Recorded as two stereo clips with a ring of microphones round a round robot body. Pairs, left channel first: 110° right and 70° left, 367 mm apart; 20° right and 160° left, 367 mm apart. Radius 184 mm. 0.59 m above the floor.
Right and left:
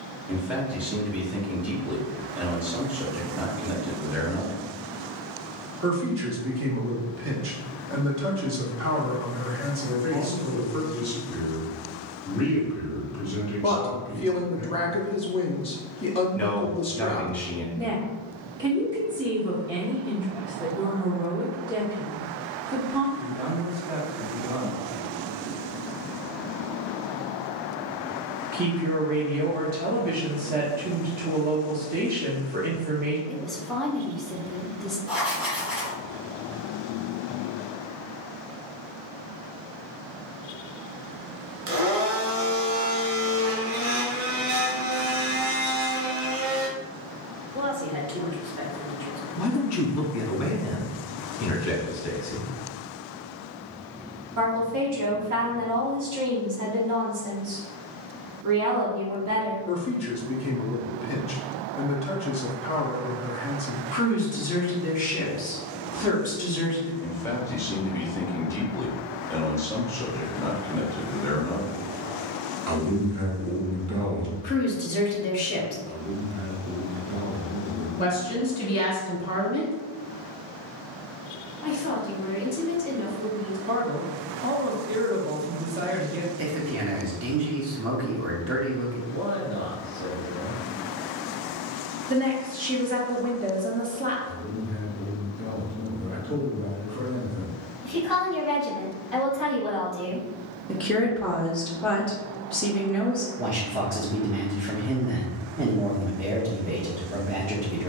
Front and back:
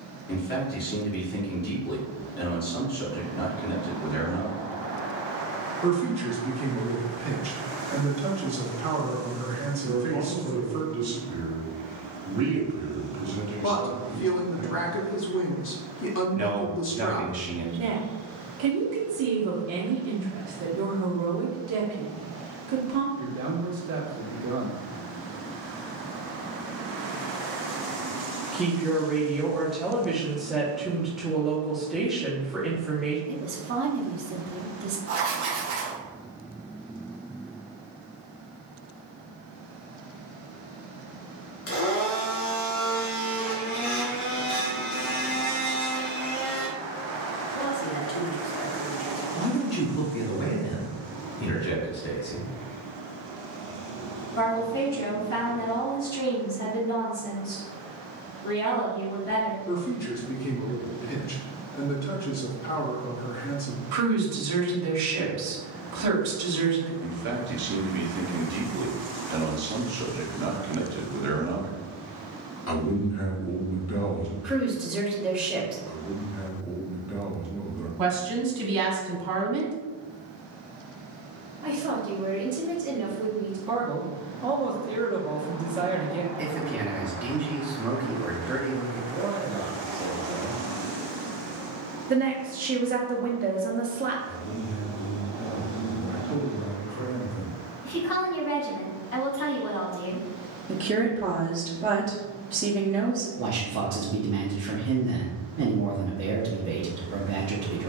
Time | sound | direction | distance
0.3 | a man speaking | 15° right | 0.9 m
5.8 | a man speaking | 95° left | 0.9 m
9.8 | a man speaking | straight behind | 1.3 m
13.6 | a woman speaking | 50° right | 0.7 m
16.4 | a man speaking | 170° left | 0.6 m
17.8 | a woman speaking | 145° left | 1.0 m
23.2 | a man speaking | 145° left | 1.3 m
28.5 | a woman speaking | 70° left | 0.6 m
33.3 | a woman speaking | 160° left | 0.6 m
35.1 | writing | 150° left | 1.4 m
41.7 | a blender | 35° left | 1.0 m
47.5 | a woman speaking | straight ahead | 1.3 m
49.4 | a man speaking | 80° right | 0.9 m
54.4 | a woman speaking | 35° left | 1.1 m
59.7 | a man speaking | 60° right | 0.6 m
63.9 | a woman speaking | 175° right | 1.1 m
67.0 | a man speaking | 175° left | 0.6 m
72.7 | a man speaking | 30° left | 1.1 m
74.4 | a woman speaking | 120° right | 0.7 m
75.9 | a man speaking | 75° left | 0.7 m
78.0 | a woman speaking | straight behind | 1.3 m
81.6 | a woman speaking | 150° right | 0.9 m
83.7 | a man speaking | 90° left | 0.7 m
86.4 | a man speaking | 75° left | 0.7 m
89.1 | a man speaking | 140° left | 1.6 m
92.1 | a woman speaking | 115° left | 0.6 m
94.3 | a man speaking | 30° right | 1.5 m
97.8 | a woman speaking | 20° right | 1.9 m
100.7 | a woman speaking | 165° left | 0.5 m
103.4 | a man speaking | 130° left | 0.7 m